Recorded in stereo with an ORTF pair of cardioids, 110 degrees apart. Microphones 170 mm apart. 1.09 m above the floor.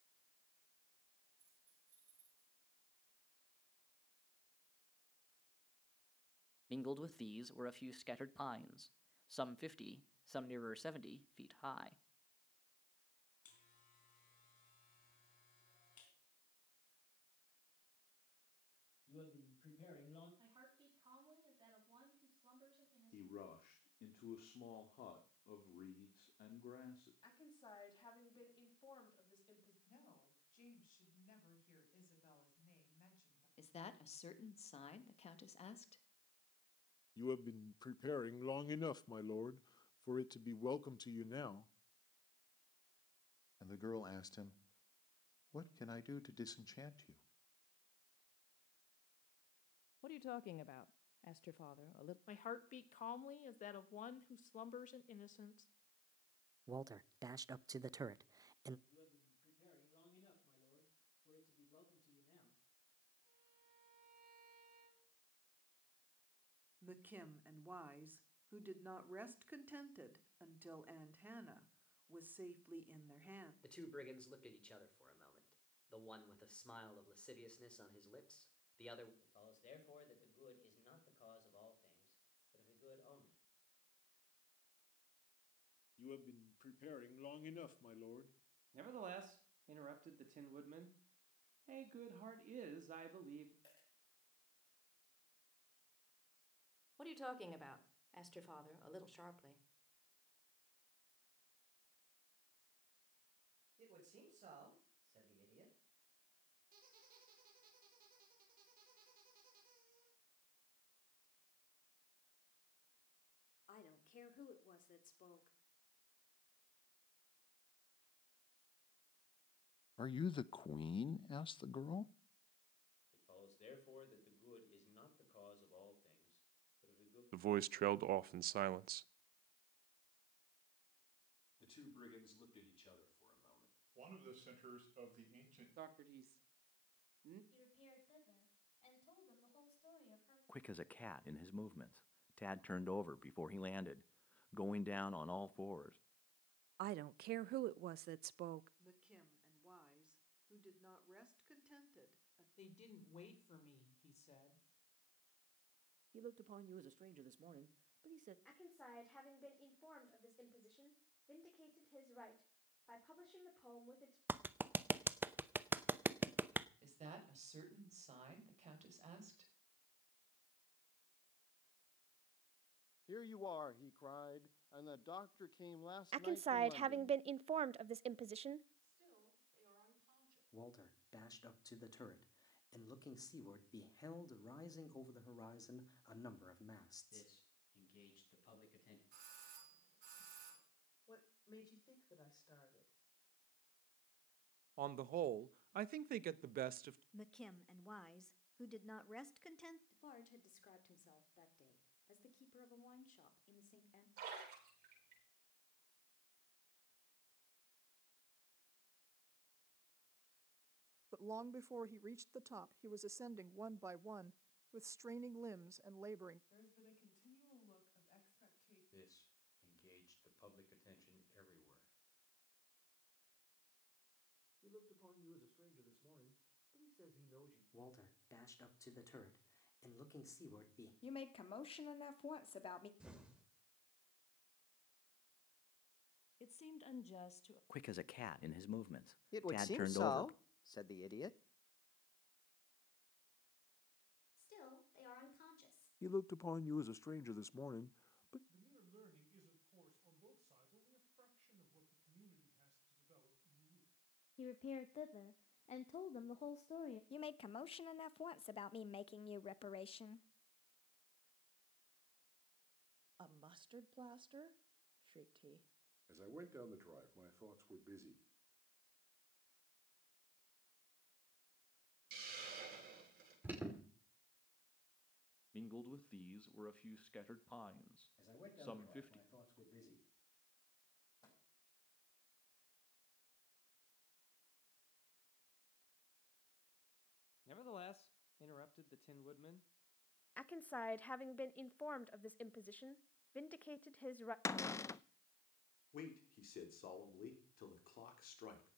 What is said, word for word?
Mingled with these were a few scattered pines, some fifty, some nearer seventy feet high. You have been preparing long. My heart beat calmly as that of one who slumbers in innocence. He rushed into a small hut of reeds and grasses. Akenside, having been informed of this imposition. No, James should never hear Isabella's name mentioned. Is that a certain sign? The Countess asked. You have been preparing long enough, my lord, for it to be welcome to you now. And the girl asked him, What can I do to disenchant you? What are you talking about? Asked her father. A little. My heart beat calmly as that of one who slumbers in innocence. Walter dashed up to the turret and... You have been preparing long enough, my lord, for it to be welcome to you now. The Kim and Wise, who did not rest contented until Aunt Hannah was safely in their hands. The two brigands looked at each other for a moment, the one with a smile of lasciviousness on his lips, the other... It follows therefore that the good is not the cause of all things, but of the good only. You have been preparing long enough, my lord. Nevertheless, interrupted the Tin Woodman, a good heart is, I believe... What are you talking about? Asked her father, a little sharply. It would seem so, said the idiot. I don't care who it was that spoke. Are you the queen? Asked the girl. It follows therefore that the good is not the cause of all things. The voice trailed off in silence. The two brigands looked at each other for a moment. One of the centers of the ancient Socrates. Hmm? He repaired thither and told them the whole story of her. Quick as a cat in his movements, Tad turned over before he landed, going down on all fours. I don't care who it was that spoke. The Kim and Wise, who did not rest contented. They didn't wait for me, he said. He looked upon you as a stranger this morning, but he said... Akenside, having been informed of this imposition, vindicated his right by publishing the poem with its... Is that a certain sign? The Countess asked. Here you are, he cried, and the doctor came last night. Akenside, having been informed of this imposition... Still, they are unconscious. Walter dashed up to the turret, and looking seaward, beheld rising over the horizon a number of masts. This engaged the public attention. What made you think that I started? On the whole, I think they get the best of... The Kim and Wise, who did not rest content... Large had described himself that day as the keeper of a wine shop in the Saint Anne... But long before he reached the top, he was ascending one by one, with straining limbs and laboring. There has been a continual look of expectation. This engaged the public attention everywhere. He looked upon you as a stranger this morning, but he says he knows you. Walter dashed up to the turret, and looking seaward, be... You made commotion enough once about me. It seemed unjust to... Quick as a cat in his movements. It would Dad seem turned so. Over. Said the idiot. Still, they are unconscious. He looked upon you as a stranger this morning, but... The mere learning is, of course, on both sides, only a fraction of what the community has to develop in youth. He repaired thither, and told them the whole story. You made commotion enough once about me making you reparation. A mustard plaster? Shrieked he. As I went down the drive, my thoughts were busy. Mingled with these were a few scattered pines, As I went down some the drive, fifty. My thoughts were busy. Nevertheless, interrupted the Tin Woodman, Akenside, having been informed of this imposition, vindicated his right. Wait, he said solemnly, till the clock strike.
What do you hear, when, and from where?
1.4 s keys jangling: 65° right, 9.5 m; by 2.5 s 60° right, 9.5 m
6.7 s a man speaking: straight ahead, 1.0 m
13.4 s a buzzer: 50° left, 4 m
19.1 s a man speaking: 35° left, 6 m
20.4 s a woman speaking: 30° right, 6.5 m
23.1 s a man speaking: 60° left, 2 m
27.2 s a woman speaking: 30° left, 7.5 m
29.9 s a woman speaking: 50° left, 6 m
33.6 s a woman speaking: 40° left, 2 m
37.2 s a man speaking: 25° left, 0.8 m
43.6 s a man speaking: 20° left, 1.3 m
50.0 s a woman speaking: 70° left, 0.6 m
52.3 s a woman speaking: 50° left, 1.7 m
56.7 s a man speaking: 20° right, 0.7 m
58.9 s a man speaking: 40° left, 7 m
63.2 s a violin: 55° right, 6 m
66.8 s a woman speaking: 10° right, 2 m
73.6 s a man speaking: 5° left, 3.5 m
79.2 s a man speaking: 45° left, 5 m
86.0 s a man speaking: 50° left, 1.9 m
88.7 s a man speaking: 50° right, 2.5 m
93.6 s a dropped coin: 30° left, 7 m
97.0 s a woman speaking: straight ahead, 3 m
103.8 s a man speaking: 45° right, 6 m
106.7 s a squeak: 60° right, 5 m
113.7 s a woman speaking: 55° left, 3 m
120.0 s a man speaking: 30° left, 0.7 m
123.1 s a man speaking: 45° left, 4.5 m
127.3 s a man speaking: 60° right, 0.6 m
131.6 s a man speaking: 35° left, 8 m
133.9 s a man speaking: 50° right, 7.5 m
135.8 s a man speaking: 70° right, 2 m
137.5 s a woman speaking: 40° left, 9.5 m
140.5 s a man speaking: 10° left, 0.6 m
146.8 s a woman speaking: 70° right, 0.5 m
148.8 s a woman speaking: 5° right, 3.5 m
152.6 s a woman speaking: 40° left, 3 m
156.1 s a man speaking: 50° right, 1.3 m
158.4 s a woman speaking: 5° left, 4 m
164.3 s a clap: 10° right, 0.7 m
166.8 s a woman speaking: 40° right, 5.5 m
173.1 s a man speaking: 25° left, 0.7 m
176.1 s a woman speaking: 40° right, 0.6 m
178.8 s a woman speaking: 65° right, 10 m
180.5 s a man speaking: 20° left, 2.5 m
187.1 s a man speaking: 55° left, 7.5 m
189.1 s a doorbell: 65° right, 9.5 m
191.1 s a woman speaking: 25° left, 5 m
194.8 s a man speaking: 60° right, 0.8 m
197.1 s a woman speaking: 5° left, 1.4 m
199.9 s a woman speaking: 50° left, 3 m
204.2 s a splash: 70° right, 10 m
211.1 s a woman speaking: 15° right, 0.5 m
216.5 s a woman speaking: 45° left, 7 m
218.9 s a man speaking: 20° left, 4 m
224.6 s a man speaking: 5° right, 4 m
227.7 s a man speaking: 20° left, 3.5 m
231.0 s a woman speaking: 35° left, 2 m
233.0 s an explosion: 5° right, 2.5 m
236.4 s a woman speaking: 40° left, 1.6 m
237.7 s a man speaking: 60° left, 0.6 m
239.3 s a man speaking: 25° left, 0.8 m
244.4 s a woman speaking: 60° left, 4.5 m
246.0 s a man speaking: 20° left, 0.5 m
248.5 s a man speaking: 40° right, 6.5 m
254.4 s a woman speaking: 40° left, 1.2 m
257.1 s a woman speaking: 35° left, 0.8 m
263.2 s a woman speaking: 30° right, 1.3 m
266.1 s a man speaking: 15° right, 3 m
272.1 s a hiss: 60° right, 10 m
273.4 s an alarm: 10° right, 5 m
275.5 s a man speaking: 5° left, 1.2 m
278.2 s a man speaking: 25° left, 7.5 m
281.2 s a microwave: 25° left, 6 m
287.5 s a man speaking: 35° left, 0.8 m
290.4 s a woman speaking: 10° left, 1.1 m
294.4 s a cupboard door: 20° left, 0.6 m
295.9 s a man speaking: 60° left, 4 m